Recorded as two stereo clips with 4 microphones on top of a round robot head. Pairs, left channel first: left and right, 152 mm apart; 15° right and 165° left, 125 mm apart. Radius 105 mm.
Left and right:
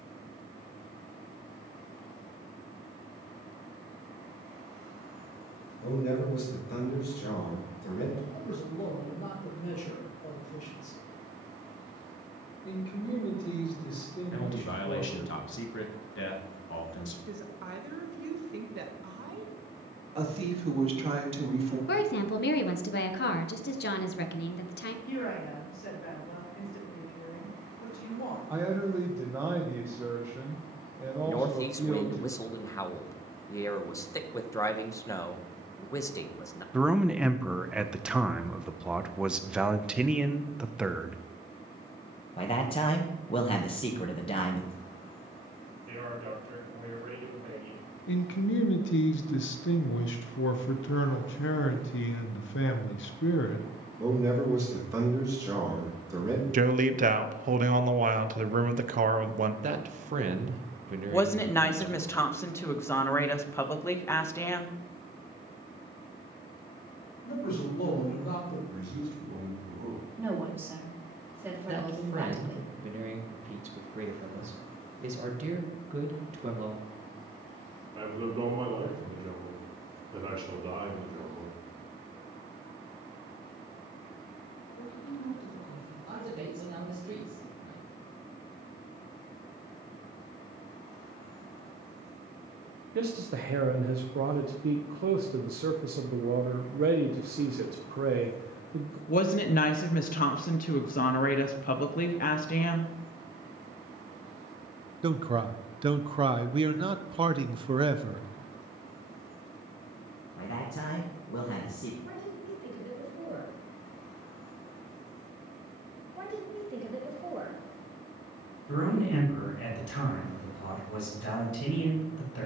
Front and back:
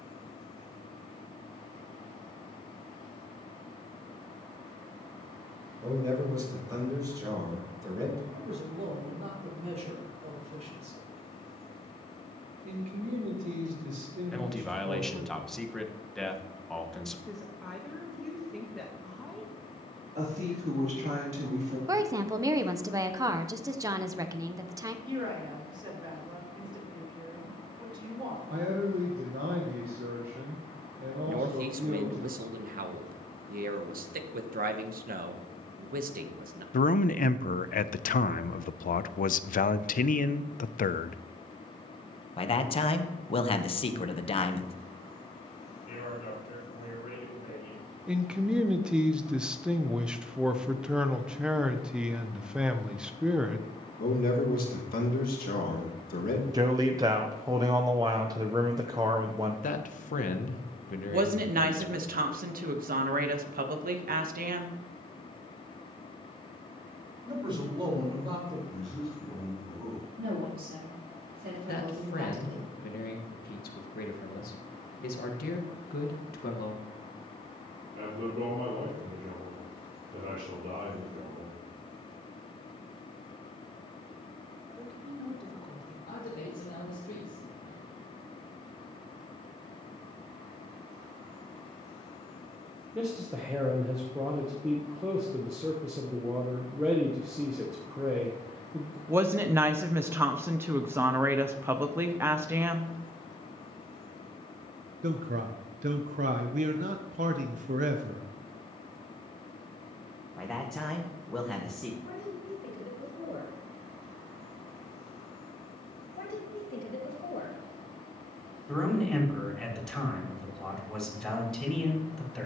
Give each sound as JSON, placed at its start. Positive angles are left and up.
{"t": 5.8, "sound": "a man speaking", "azimuth_deg": 105, "distance_m": 6.0}
{"t": 8.3, "sound": "a man speaking", "azimuth_deg": 130, "distance_m": 5.5}
{"t": 12.6, "sound": "a man speaking", "azimuth_deg": 150, "distance_m": 5.0}
{"t": 14.3, "sound": "a man speaking", "azimuth_deg": 75, "distance_m": 1.5}
{"t": 17.3, "sound": "a woman speaking", "azimuth_deg": -100, "distance_m": 1.8}
{"t": 20.1, "sound": "a woman speaking", "azimuth_deg": -145, "distance_m": 3.0}
{"t": 21.9, "sound": "a woman speaking", "azimuth_deg": 105, "distance_m": 0.9}
{"t": 25.1, "sound": "a woman speaking", "azimuth_deg": 115, "distance_m": 6.0}
{"t": 28.5, "sound": "a man speaking", "azimuth_deg": -165, "distance_m": 1.2}
{"t": 31.2, "sound": "a man speaking", "azimuth_deg": 160, "distance_m": 1.1}
{"t": 36.7, "sound": "a man speaking", "azimuth_deg": -5, "distance_m": 0.5}
{"t": 42.4, "sound": "a man speaking", "azimuth_deg": 25, "distance_m": 1.0}
{"t": 45.9, "sound": "a man speaking", "azimuth_deg": -45, "distance_m": 3.5}
{"t": 48.1, "sound": "a man speaking", "azimuth_deg": 85, "distance_m": 0.8}
{"t": 54.0, "sound": "a man speaking", "azimuth_deg": -15, "distance_m": 2.0}
{"t": 56.5, "sound": "a man speaking", "azimuth_deg": -120, "distance_m": 0.6}
{"t": 59.6, "sound": "a man speaking", "azimuth_deg": -40, "distance_m": 0.7}
{"t": 61.1, "sound": "a woman speaking", "azimuth_deg": 165, "distance_m": 1.2}
{"t": 67.2, "sound": "a man speaking", "azimuth_deg": 115, "distance_m": 4.5}
{"t": 68.7, "sound": "a man speaking", "azimuth_deg": -100, "distance_m": 4.0}
{"t": 70.2, "sound": "a woman speaking", "azimuth_deg": -165, "distance_m": 3.5}
{"t": 71.7, "sound": "a man speaking", "azimuth_deg": -35, "distance_m": 1.5}
{"t": 78.0, "sound": "a man speaking", "azimuth_deg": -145, "distance_m": 4.0}
{"t": 84.8, "sound": "a woman speaking", "azimuth_deg": 70, "distance_m": 4.5}
{"t": 86.1, "sound": "a man speaking", "azimuth_deg": -45, "distance_m": 2.5}
{"t": 93.0, "sound": "a man speaking", "azimuth_deg": -115, "distance_m": 0.9}
{"t": 99.1, "sound": "a woman speaking", "azimuth_deg": 100, "distance_m": 0.6}
{"t": 105.0, "sound": "a man speaking", "azimuth_deg": -150, "distance_m": 0.5}
{"t": 110.4, "sound": "a man speaking", "azimuth_deg": 75, "distance_m": 1.4}
{"t": 112.0, "sound": "a woman speaking", "azimuth_deg": -70, "distance_m": 5.0}
{"t": 116.1, "sound": "a woman speaking", "azimuth_deg": -25, "distance_m": 2.5}
{"t": 118.7, "sound": "a man speaking", "azimuth_deg": 75, "distance_m": 5.0}